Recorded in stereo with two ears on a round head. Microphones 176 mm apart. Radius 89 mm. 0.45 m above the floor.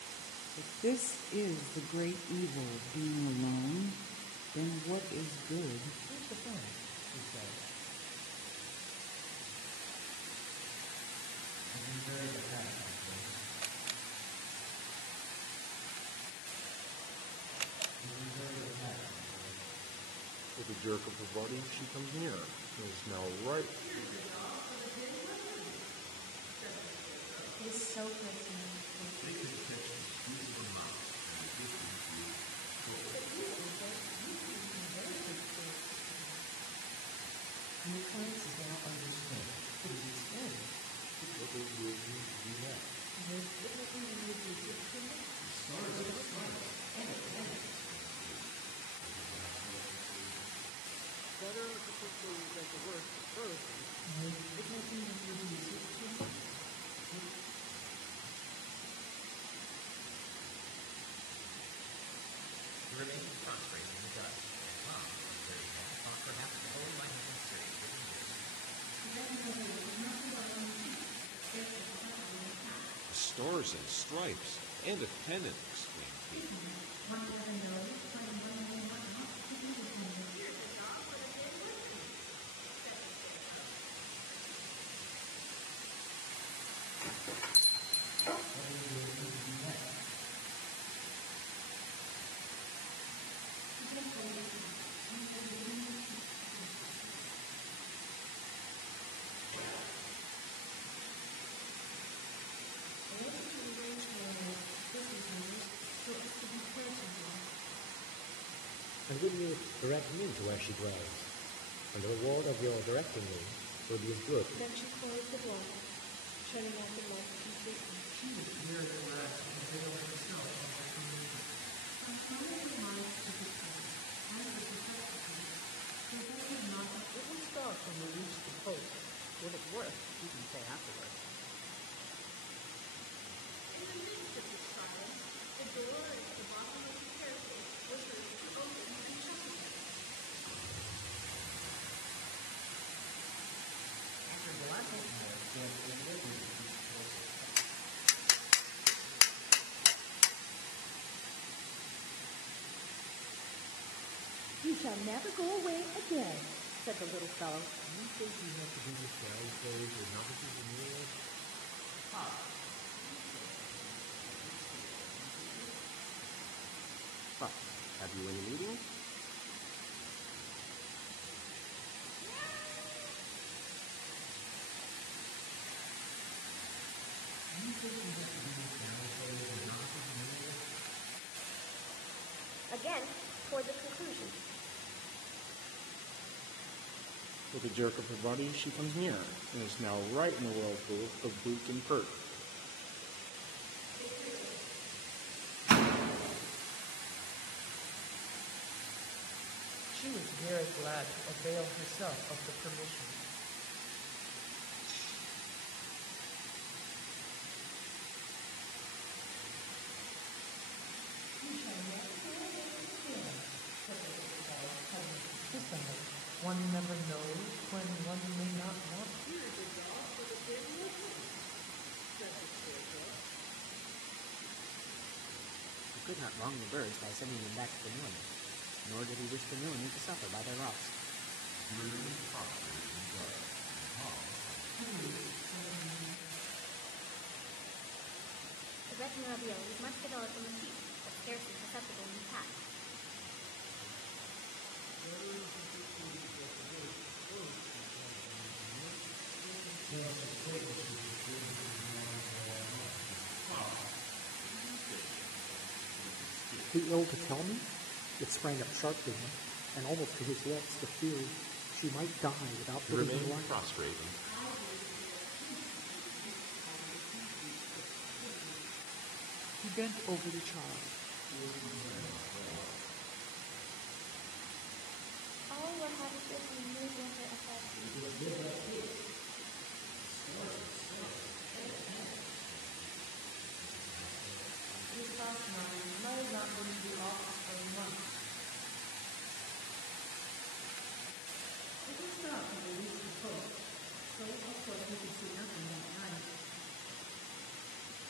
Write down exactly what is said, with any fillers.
If this is the great evil of being alone, then what is good? Here's the thing, he said. And then there is a hat. With the jerk of her body, she come here. It is now right. It's so pretty. Take his attention, squeeze them out, and give them to you. Nicholas is now understood. What is his name? What is your name to do that? What is your name to do that? Stars, stars. Edit, edit. Better to put the, like, the work first. No, it might be that you use it too much. Remain prostrate in the dust, and Tom, on the very hand, thought perhaps all might have been saved for years. Stars and stripes, and a pennant, exclaimed Pete. And will you direct me to where she dwells? And the reward of your directing me will be as good. Then she closed the door, shutting out the light completely. She was here at last, and they were herself on her community. I'm trying to mind to the place. I was a practical. But that did not. It was dark when we reached the coast. What it was, you can say afterwards. In the midst of this silence, the door at the bottom of the staircase was heard to open and shut again. After the last one, there was a little "You shall never go away again," said the little fellow. Do you think you have to do with fairy plays or novices in your life? Ah. But, have you any meeting? Do you think you have to do with fairy plays or novices in your life? Again, toward the conclusion. With a jerk of her body, she comes near, and is now right in the whirlpool of Boot and Pert. She was very glad to avail herself of the permission. One never knows when one may not want to. Here's a dog with a big whistle, said the scarecrow. He could not wrong the birds by sending them back to the north, nor did he wish the Nilani to suffer by their loss. Really prostrate in the dark, the Retinobio is much developed in the feet, but scarcely perceptible in the pack. Too ill to tell me? It sprang up sharply, and almost to his lips, the fear she might die without living her life. Remain prostrate. He bent over the child. Oh, what happened to us in the winter effect? This last night might not been the office for a month. It was dark when we reached the coast, so of course we could see nothing that night.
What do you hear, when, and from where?
0.6 s a woman speaking: 40° left (ahead or behind), 0.8 m
6.1 s a man speaking: 5° left (ahead or behind), 2 m
11.7 s a man speaking: 50° right (ahead or behind), 4 m
13.6 s a camera shutter: 30° right (ahead or behind), 0.7 m
18.0 s a man speaking: 15° left (ahead or behind), 4.5 m
20.6 s a man speaking: 20° right (ahead or behind), 1.0 m
23.8 s a woman speaking: 55° right (ahead or behind), 7.5 m
27.6 s a woman speaking: 5° left (ahead or behind), 3.5 m
29.2 s a man speaking: 70° left (ahead or behind), 2.5 m
33.1 s a woman speaking: 35° left (ahead or behind), 2.5 m
37.8 s a man speaking: 20° left (ahead or behind), 2.5 m
41.4 s a man speaking: 25° right (ahead or behind), 1.4 m
43.2 s a woman speaking: 30° right (ahead or behind), 1.8 m
45.4 s a man speaking: 10° left (ahead or behind), 6 m
51.4 s a man speaking: 10° left (ahead or behind), 1.2 m
54.1 s a woman speaking: 20° left (ahead or behind), 2.5 m
56.2 s a thud: 70° left (ahead or behind), 1.5 m
62.9 s a man speaking: 65° right (ahead or behind), 2 m
69.0 s a woman speaking: 60° right (ahead or behind), 7 m
73.1 s a man speaking: 35° right (ahead or behind), 0.9 m
76.3 s a woman speaking: 70° left (ahead or behind), 3.5 m
80.3 s a woman speaking: 65° left (ahead or behind), 2.5 m
87.0 s a bell: 10° left (ahead or behind), 1.0 m
88.5 s a man speaking: 10° left (ahead or behind), 4.5 m
93.8 s a woman speaking: 80° right, 8.5 m
99.5 s a gunshot: 40° left (ahead or behind), 7 m
103.1 s a woman speaking: 50° left (ahead or behind), 2.5 m
109.1 s a man speaking: 45° left (ahead or behind), 1.0 m
114.5 s a woman speaking: 35° left (ahead or behind), 1.8 m
118.1 s a woman speaking: 65° right (ahead or behind), 5.5 m
122.0 s a woman speaking: 75° left (ahead or behind), 4.5 m
127.2 s a woman speaking: 25° left (ahead or behind), 1.6 m
129.4 s a man speaking: 5° left (ahead or behind), 1.4 m
133.7 s a woman speaking: 55° left (ahead or behind), 2.5 m
140.4 s a squeak: 75° left (ahead or behind), 4.5 m
144.3 s a man speaking: 60° right (ahead or behind), 3 m
147.6 s tapping: 60° left (ahead or behind), 0.7 m
154.6 s a woman speaking: 10° right (ahead or behind), 1.1 m
157.9 s a man speaking: 50° right (ahead or behind), 1.2 m
162.1 s a man speaking: 5° right (ahead or behind), 3.5 m
167.4 s a man speaking: 15° left (ahead or behind), 0.8 m
172.2 s a cat meowing: 10° left (ahead or behind), 3 m
177.5 s a man speaking: 55° left (ahead or behind), 3 m
182.7 s a woman speaking: 10° left (ahead or behind), 1.7 m
187.5 s a man speaking: 25° right (ahead or behind), 1.0 m
194.0 s a door slam: 55° right (ahead or behind), 3.5 m
199.9 s a woman speaking: centre (ahead or behind), 2 m
204.8 s a dropped coin: 65° right (ahead or behind), 8.5 m
211.4 s a woman speaking: 35° left (ahead or behind), 4 m
215.5 s a woman speaking: 5° right (ahead or behind), 2.5 m
219.3 s a woman speaking: 45° left (ahead or behind), 1.8 m
225.9 s a man speaking: 20° right (ahead or behind), 0.7 m
231.7 s a man speaking: 5° right (ahead or behind), 3.5 m
234.8 s a woman speaking: 75° right (ahead or behind), 4.5 m
238.9 s a woman speaking: 10° left (ahead or behind), 1.9 m
245.0 s a man speaking: 55° left (ahead or behind), 2.0 m
249.9 s a man speaking: 35° left (ahead or behind), 4 m
253.4 s a man speaking: 35° right (ahead or behind), 5 m
256.7 s a man speaking: 15° left (ahead or behind), 0.9 m
262.9 s a man speaking: 25° right (ahead or behind), 1.1 m
264.2 s a woman speaking: 45° left (ahead or behind), 5 m
269.6 s a woman speaking: 5° left (ahead or behind), 0.7 m
271.3 s a man speaking: 25° left (ahead or behind), 9.5 m
275.5 s a woman speaking: 20° right (ahead or behind), 2 m
277.7 s a man speaking: 40° left (ahead or behind), 6 m
280.0 s a man speaking: 40° left (ahead or behind), 7 m
284.9 s a woman speaking: 25° right (ahead or behind), 3 m
291.9 s a woman speaking: 15° left (ahead or behind), 6 m